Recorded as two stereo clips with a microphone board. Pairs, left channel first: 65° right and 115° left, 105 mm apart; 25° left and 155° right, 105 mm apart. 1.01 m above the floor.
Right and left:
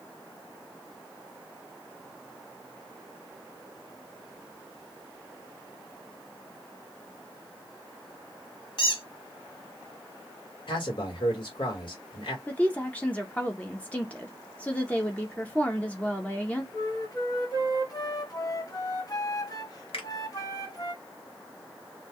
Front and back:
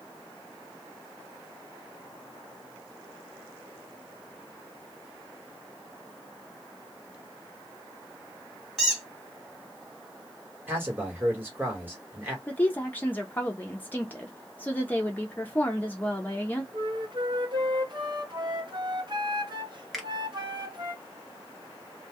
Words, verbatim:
Passerby heard his cries, and a- But these actions are probably instinctive, so that they would be performed as well by a young...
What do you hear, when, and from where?
8.8 s a squeak: 75° right, 1.4 m
10.7 s a man speaking: 90° right, 1.3 m
12.5 s a woman speaking: 20° right, 0.6 m
16.7 s a flute: 115° right, 0.8 m
19.9 s a finger snap: 65° right, 0.8 m